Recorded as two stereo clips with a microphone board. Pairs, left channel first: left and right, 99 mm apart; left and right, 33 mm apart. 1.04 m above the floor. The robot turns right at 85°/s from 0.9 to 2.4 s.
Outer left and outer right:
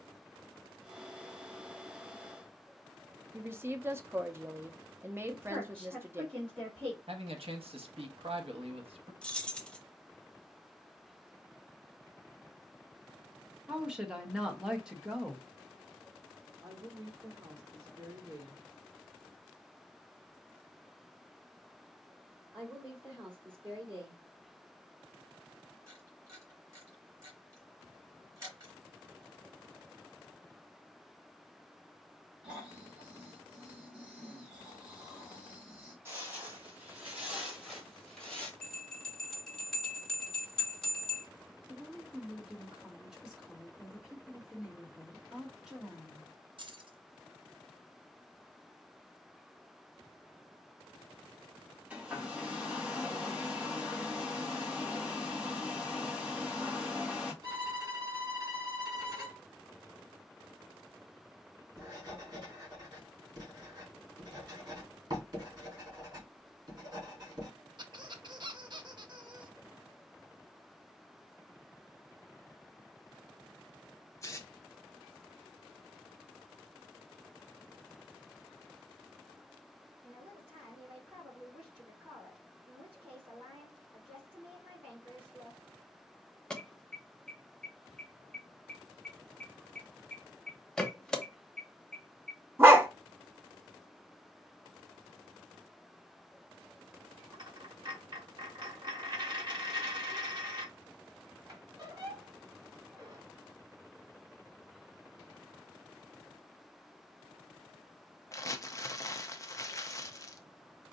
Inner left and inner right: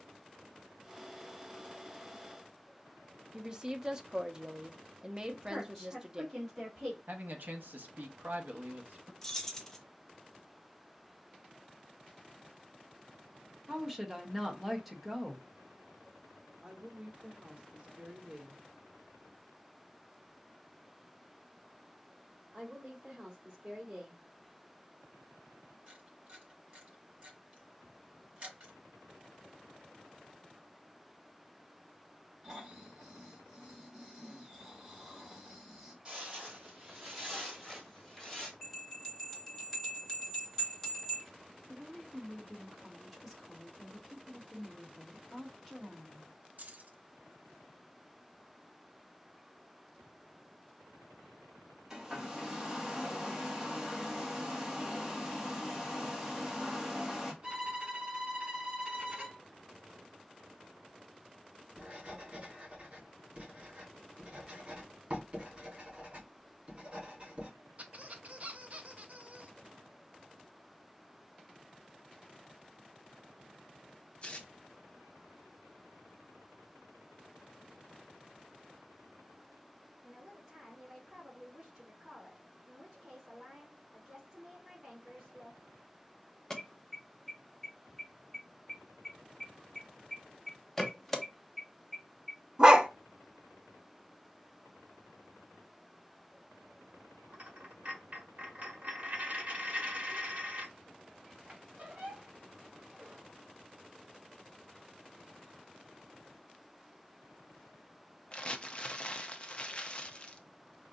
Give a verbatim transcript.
He received us cordially and made friends with Mister Dickens, their pig. Having a chance to speak privately with... How should I not like to go? I will leave the house this very day. I will leave the house this very day.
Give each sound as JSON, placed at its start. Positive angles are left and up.
{"t": 3.3, "sound": "a woman speaking", "side_deg": -20, "distance_m": 0.5}
{"t": 5.3, "sound": "a woman speaking", "side_deg": -10, "distance_m": 2.5}
{"t": 7.1, "sound": "a man speaking", "side_deg": -70, "distance_m": 1.1}
{"t": 9.2, "sound": "keys jangling", "side_deg": 10, "distance_m": 0.7}
{"t": 13.7, "sound": "a woman speaking", "side_deg": -5, "distance_m": 0.9}
{"t": 16.6, "sound": "a woman speaking", "side_deg": -35, "distance_m": 1.3}
{"t": 22.5, "sound": "a woman speaking", "side_deg": -20, "distance_m": 3.0}
{"t": 25.9, "sound": "a camera shutter", "side_deg": -30, "distance_m": 3.5}
{"t": 32.4, "sound": "snoring", "side_deg": -10, "distance_m": 2.5}
{"t": 36.0, "sound": "footsteps", "side_deg": -25, "distance_m": 2.5}
{"t": 38.6, "sound": "a bell", "side_deg": 5, "distance_m": 1.8}
{"t": 41.7, "sound": "a woman speaking", "side_deg": -5, "distance_m": 2.0}
{"t": 46.6, "sound": "keys jangling", "side_deg": -55, "distance_m": 0.7}
{"t": 51.9, "sound": "a hair dryer", "side_deg": -15, "distance_m": 1.2}
{"t": 57.4, "sound": "a violin", "side_deg": -40, "distance_m": 3.0}
{"t": 61.8, "sound": "writing", "side_deg": -40, "distance_m": 3.0}
{"t": 67.8, "sound": "a squeak", "side_deg": -50, "distance_m": 0.7}
{"t": 74.2, "sound": "tearing paper", "side_deg": 30, "distance_m": 0.7}
{"t": 80.0, "sound": "a woman speaking", "side_deg": -15, "distance_m": 2.5}
{"t": 86.5, "sound": "an alarm", "side_deg": 10, "distance_m": 0.8}
{"t": 92.6, "sound": "a dog barking", "side_deg": -25, "distance_m": 1.0}
{"t": 97.3, "sound": "a dropped coin", "side_deg": -50, "distance_m": 1.3}
{"t": 101.5, "sound": "a squeak", "side_deg": -40, "distance_m": 1.9}
{"t": 108.3, "sound": "crumpling", "side_deg": 30, "distance_m": 0.5}